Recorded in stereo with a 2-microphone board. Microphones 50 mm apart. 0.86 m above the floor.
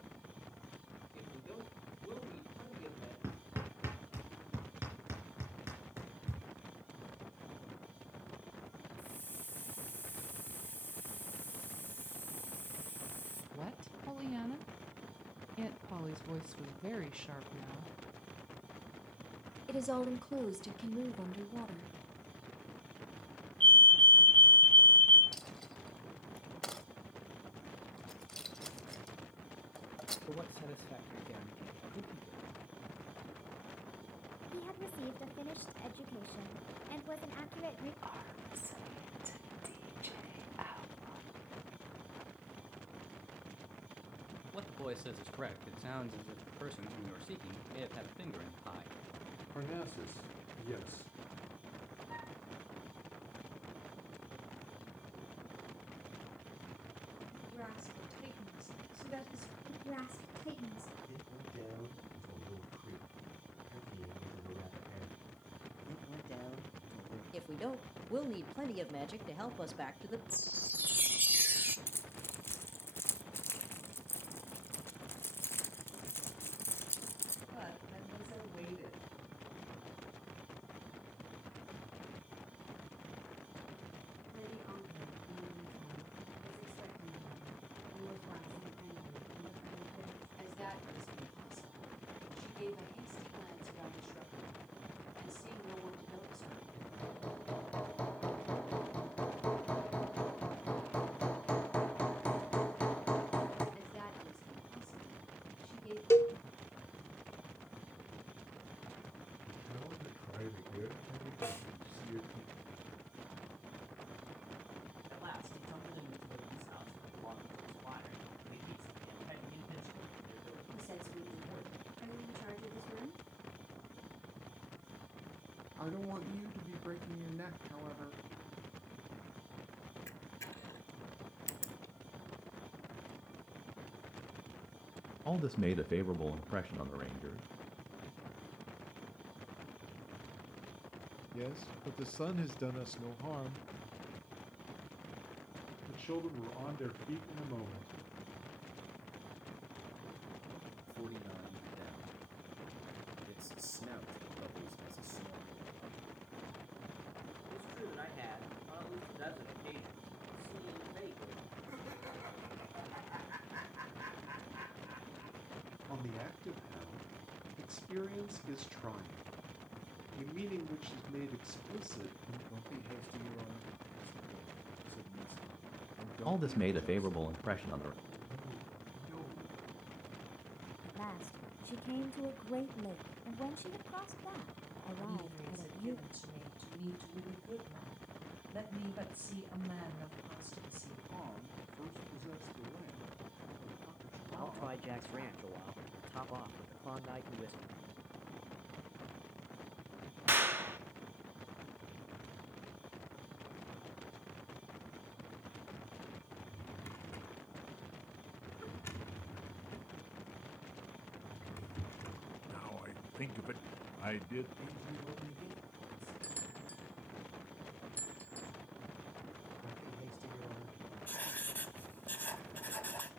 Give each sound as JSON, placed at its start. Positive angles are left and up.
{"t": 1.1, "sound": "a woman speaking", "side_deg": 20, "distance_m": 6.5}
{"t": 3.2, "sound": "hammering", "side_deg": -60, "distance_m": 4.0}
{"t": 9.0, "sound": "a hiss", "side_deg": 40, "distance_m": 1.0}
{"t": 13.5, "sound": "a woman speaking", "side_deg": -20, "distance_m": 0.9}
{"t": 19.7, "sound": "a woman speaking", "side_deg": -10, "distance_m": 1.5}
{"t": 23.6, "sound": "a fire alarm", "side_deg": 30, "distance_m": 2.0}
{"t": 25.3, "sound": "a dropped coin", "side_deg": 10, "distance_m": 0.9}
{"t": 30.3, "sound": "a man speaking", "side_deg": 35, "distance_m": 1.3}
{"t": 34.5, "sound": "a woman speaking", "side_deg": 35, "distance_m": 0.7}
{"t": 38.0, "sound": "whispering", "side_deg": -45, "distance_m": 0.5}
{"t": 44.5, "sound": "a man speaking", "side_deg": -20, "distance_m": 1.0}
{"t": 49.5, "sound": "a man speaking", "side_deg": 45, "distance_m": 2.0}
{"t": 52.1, "sound": "a flute", "side_deg": -45, "distance_m": 3.0}
{"t": 57.3, "sound": "a woman speaking", "side_deg": -20, "distance_m": 4.0}
{"t": 59.7, "sound": "a woman speaking", "side_deg": 55, "distance_m": 1.4}
{"t": 61.1, "sound": "a man speaking", "side_deg": -80, "distance_m": 6.5}
{"t": 65.9, "sound": "a man speaking", "side_deg": 65, "distance_m": 1.4}
{"t": 67.3, "sound": "a woman speaking", "side_deg": 0, "distance_m": 1.2}
{"t": 70.3, "sound": "a chime", "side_deg": -40, "distance_m": 0.8}
{"t": 71.9, "sound": "keys jangling", "side_deg": 50, "distance_m": 0.6}
{"t": 77.5, "sound": "a woman speaking", "side_deg": -25, "distance_m": 5.5}
{"t": 84.3, "sound": "a woman speaking", "side_deg": -50, "distance_m": 4.0}
{"t": 90.4, "sound": "a woman speaking", "side_deg": 10, "distance_m": 4.5}
{"t": 96.8, "sound": "hammering", "side_deg": 25, "distance_m": 1.8}
{"t": 103.8, "sound": "a woman speaking", "side_deg": 15, "distance_m": 1.6}
{"t": 106.1, "sound": "a cowbell", "side_deg": 60, "distance_m": 0.6}
{"t": 109.5, "sound": "a man speaking", "side_deg": -30, "distance_m": 4.0}
{"t": 111.4, "sound": "a snare drum", "side_deg": 50, "distance_m": 1.9}
{"t": 115.1, "sound": "a man speaking", "side_deg": -65, "distance_m": 6.0}
{"t": 120.7, "sound": "a woman speaking", "side_deg": -60, "distance_m": 6.5}
{"t": 125.8, "sound": "a woman speaking", "side_deg": -45, "distance_m": 1.4}
{"t": 130.1, "sound": "a camera shutter", "side_deg": 70, "distance_m": 0.7}
{"t": 135.2, "sound": "a man speaking", "side_deg": 10, "distance_m": 0.7}
{"t": 141.3, "sound": "a man speaking", "side_deg": 20, "distance_m": 0.8}
{"t": 145.9, "sound": "a man speaking", "side_deg": 35, "distance_m": 1.7}
{"t": 150.9, "sound": "a man speaking", "side_deg": -65, "distance_m": 1.5}
{"t": 157.5, "sound": "a man speaking", "side_deg": -40, "distance_m": 2.5}
{"t": 161.7, "sound": "laughter", "side_deg": -75, "distance_m": 4.0}
{"t": 165.9, "sound": "a man speaking", "side_deg": -20, "distance_m": 2.0}
{"t": 172.5, "sound": "a man speaking", "side_deg": 40, "distance_m": 1.5}
{"t": 176.2, "sound": "a man speaking", "side_deg": 15, "distance_m": 0.8}
{"t": 178.0, "sound": "a man speaking", "side_deg": -60, "distance_m": 7.0}
{"t": 180.8, "sound": "a woman speaking", "side_deg": 45, "distance_m": 0.8}
{"t": 185.0, "sound": "a woman speaking", "side_deg": -35, "distance_m": 4.0}
{"t": 191.1, "sound": "a man speaking", "side_deg": -60, "distance_m": 2.0}
{"t": 194.3, "sound": "a man speaking", "side_deg": -35, "distance_m": 0.8}
{"t": 200.3, "sound": "a clap", "side_deg": -45, "distance_m": 1.0}
{"t": 206.4, "sound": "a drawer", "side_deg": 60, "distance_m": 1.2}
{"t": 212.5, "sound": "a man speaking", "side_deg": 45, "distance_m": 0.6}
{"t": 214.6, "sound": "a man speaking", "side_deg": -55, "distance_m": 6.0}
{"t": 216.2, "sound": "a bell", "side_deg": 35, "distance_m": 0.6}
{"t": 219.6, "sound": "a man speaking", "side_deg": -70, "distance_m": 3.0}
{"t": 221.1, "sound": "writing", "side_deg": 40, "distance_m": 0.9}